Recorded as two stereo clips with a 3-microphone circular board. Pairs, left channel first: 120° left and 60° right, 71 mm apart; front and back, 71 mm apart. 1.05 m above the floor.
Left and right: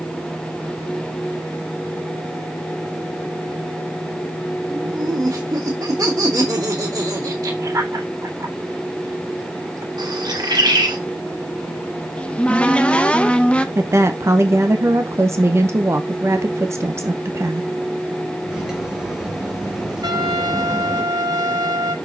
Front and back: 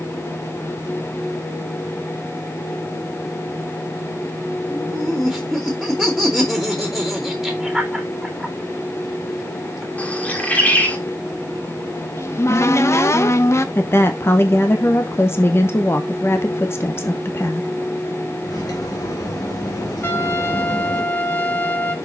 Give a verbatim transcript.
At that, Polly gathered her up close and began to walk with rapid footsteps up the path.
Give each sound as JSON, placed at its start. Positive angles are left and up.
{"t": 4.7, "sound": "laughter", "azimuth_deg": -95, "distance_m": 2.5}
{"t": 10.0, "sound": "a bird", "azimuth_deg": -70, "distance_m": 1.6}
{"t": 12.2, "sound": "a cupboard door", "azimuth_deg": 45, "distance_m": 0.7}
{"t": 13.8, "sound": "a woman speaking", "azimuth_deg": -35, "distance_m": 0.8}
{"t": 18.4, "sound": "cutlery clinking", "azimuth_deg": 25, "distance_m": 2.5}
{"t": 20.0, "sound": "a trumpet", "azimuth_deg": -55, "distance_m": 1.0}